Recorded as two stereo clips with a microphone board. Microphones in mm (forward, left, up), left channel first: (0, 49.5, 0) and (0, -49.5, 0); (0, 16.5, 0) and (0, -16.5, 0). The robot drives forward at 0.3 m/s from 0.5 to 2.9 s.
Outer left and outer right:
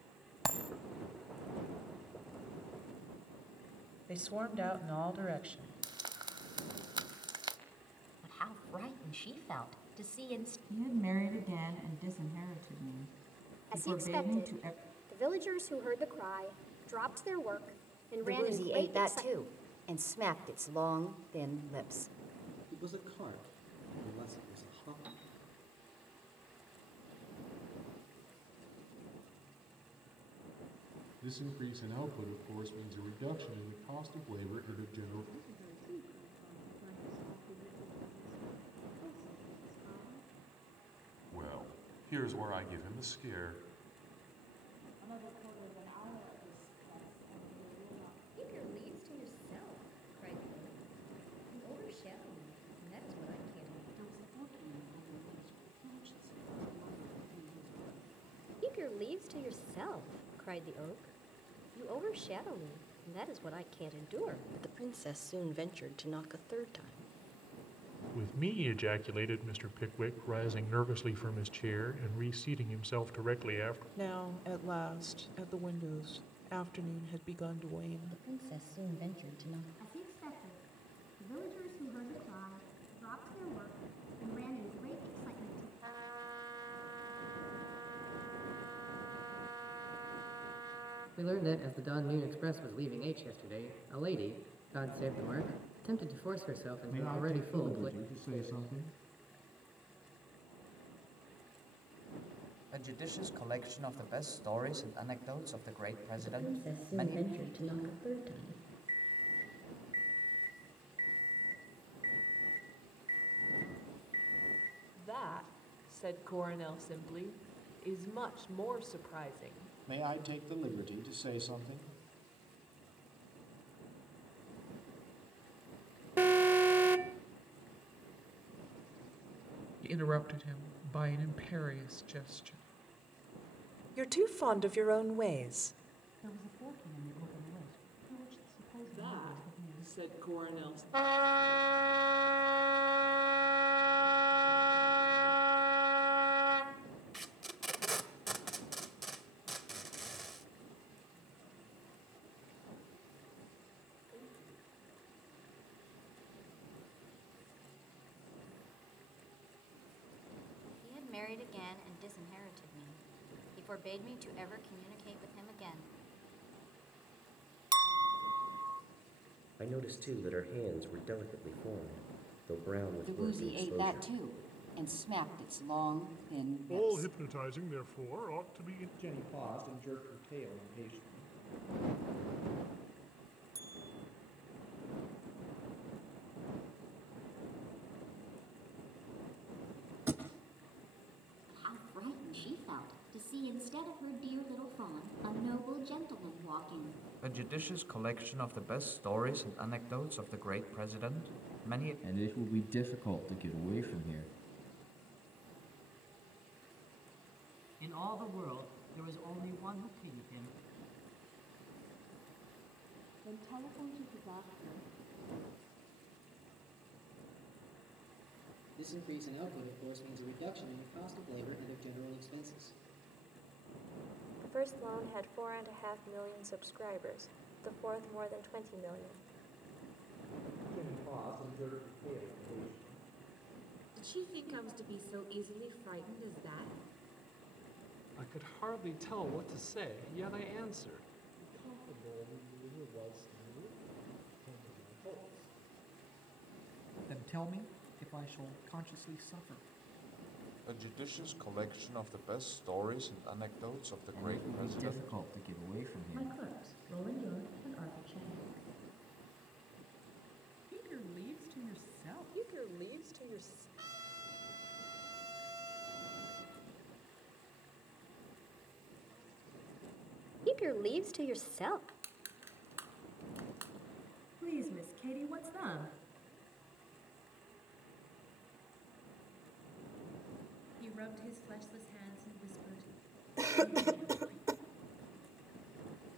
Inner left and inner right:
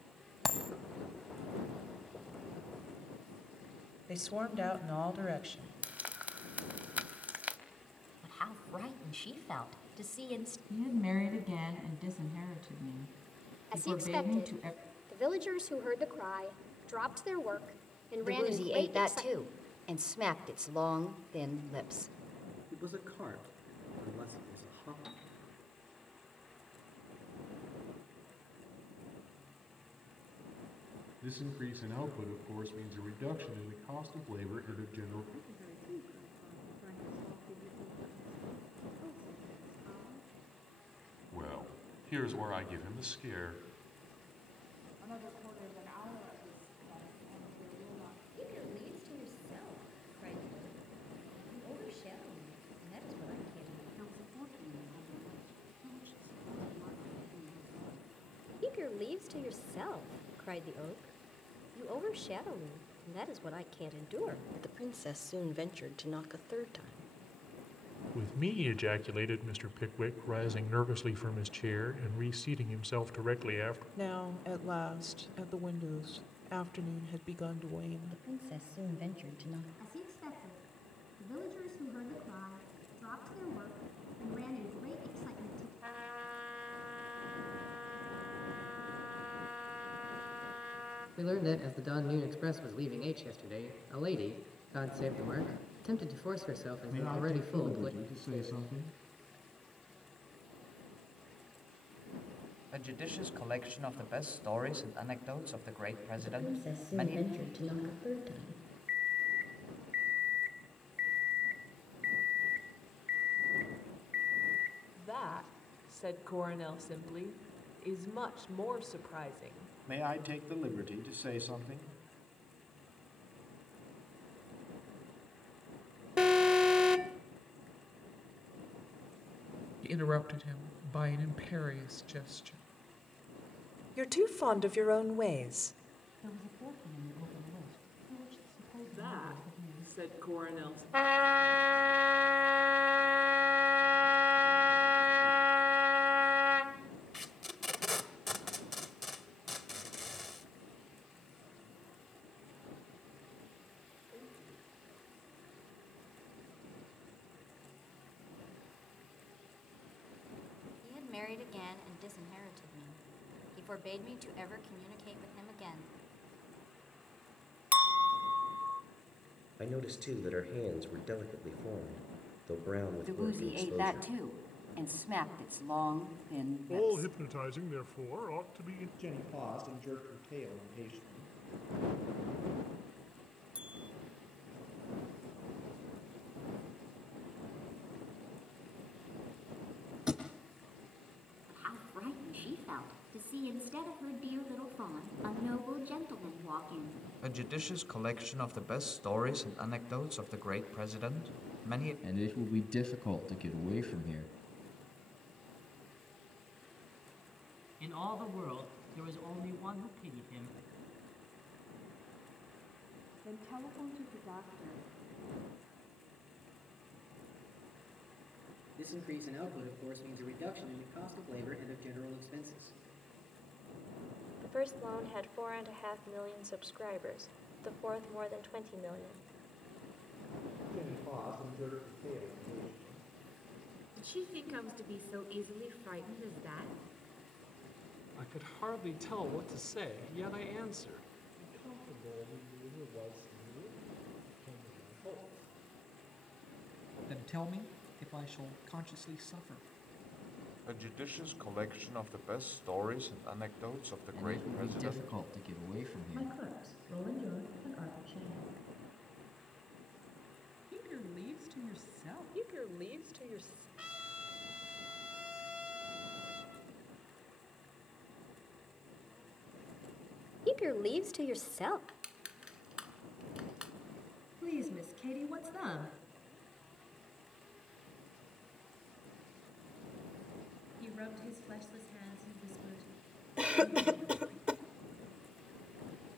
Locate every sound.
0.5 s a dropped coin: centre (ahead or behind), 1.2 m
4.1 s a woman speaking: 10° right (ahead or behind), 2 m
5.8 s frying: 50° right (ahead or behind), 1.7 m
8.2 s a woman speaking: 10° left (ahead or behind), 2 m
10.7 s a woman speaking: 25° right (ahead or behind), 3 m
13.7 s a woman speaking: 25° right (ahead or behind), 1.4 m
18.2 s a woman speaking: 25° right (ahead or behind), 1.2 m
22.7 s a man speaking: 75° right (ahead or behind), 5 m
25.0 s a piano: 20° right (ahead or behind), 6 m
31.2 s a man speaking: 60° right (ahead or behind), 2.5 m
35.3 s a woman speaking: 45° right (ahead or behind), 4.5 m
41.3 s a man speaking: 30° right (ahead or behind), 3 m
45.0 s a woman speaking: 70° right (ahead or behind), 4 m
48.4 s a woman speaking: 5° right (ahead or behind), 8.5 m
54.0 s a woman speaking: 70° right (ahead or behind), 4 m
58.6 s a woman speaking: 5° right (ahead or behind), 0.9 m
64.5 s a woman speaking: centre (ahead or behind), 0.8 m
68.1 s a man speaking: 10° left (ahead or behind), 0.9 m
74.0 s a woman speaking: 5° left (ahead or behind), 0.9 m
78.0 s a woman speaking: 40° right (ahead or behind), 6.5 m
79.8 s a woman speaking: 15° left (ahead or behind), 4 m
85.8 s a trumpet: 45° right (ahead or behind), 2 m
91.2 s a man speaking: 15° right (ahead or behind), 5 m
96.9 s a man speaking: 10° left (ahead or behind), 3 m
102.7 s a man speaking: 40° right (ahead or behind), 3 m
106.2 s a woman speaking: 15° right (ahead or behind), 5 m
108.9 s an alarm clock: 50° right (ahead or behind), 3 m
115.0 s a woman speaking: 5° left (ahead or behind), 1.3 m
119.9 s a man speaking: 60° right (ahead or behind), 3 m
126.2 s an alarm: 20° right (ahead or behind), 0.8 m
129.8 s a woman speaking: 5° right (ahead or behind), 1.6 m
134.0 s a woman speaking: centre (ahead or behind), 1.0 m
136.2 s a woman speaking: 5° left (ahead or behind), 2.5 m
138.8 s a woman speaking: 70° right (ahead or behind), 5.5 m
140.9 s a trumpet: 50° right (ahead or behind), 2.5 m
147.1 s tape being pulled: centre (ahead or behind), 1.6 m
154.1 s a man speaking: 20° right (ahead or behind), 9.5 m
160.8 s a woman speaking: 5° left (ahead or behind), 1.5 m
167.7 s a clink: 45° right (ahead or behind), 1.1 m
169.6 s a man speaking: 20° right (ahead or behind), 5 m
173.0 s a woman speaking: 70° right (ahead or behind), 3 m
176.7 s a man speaking: 5° left (ahead or behind), 1.0 m
179.0 s a man speaking: 15° left (ahead or behind), 8 m
183.6 s a bell: 35° right (ahead or behind), 4.5 m
190.1 s a thud: 25° right (ahead or behind), 5 m
191.5 s a woman speaking: 55° right (ahead or behind), 5.5 m
197.2 s a man speaking: 20° right (ahead or behind), 2 m
202.0 s a man speaking: 20° left (ahead or behind), 2.5 m
207.8 s a man speaking: 30° right (ahead or behind), 4 m
213.2 s a woman speaking: 45° right (ahead or behind), 3 m
218.8 s a man speaking: 70° right (ahead or behind), 7 m
224.4 s a woman speaking: 25° right (ahead or behind), 1.4 m
230.7 s a man speaking: 25° right (ahead or behind), 9 m
234.0 s a woman speaking: 50° right (ahead or behind), 4.5 m
238.2 s a man speaking: 10° left (ahead or behind), 1.2 m
241.4 s a man speaking: 60° right (ahead or behind), 8 m
247.1 s a man speaking: 20° left (ahead or behind), 2.5 m
250.7 s a man speaking: 55° right (ahead or behind), 1.6 m
254.1 s a man speaking: 25° right (ahead or behind), 2.5 m
256.1 s a woman speaking: 5° right (ahead or behind), 5 m
260.7 s a woman speaking: 15° right (ahead or behind), 3 m
262.4 s a woman speaking: 35° right (ahead or behind), 1.3 m
263.8 s a trumpet: 35° right (ahead or behind), 4.5 m
270.5 s a woman speaking: 10° left (ahead or behind), 0.8 m
271.9 s crushing: 25° right (ahead or behind), 2 m
274.4 s a woman speaking: 20° right (ahead or behind), 4 m
280.8 s a woman speaking: centre (ahead or behind), 6 m
283.4 s a cough: 30° right (ahead or behind), 1.3 m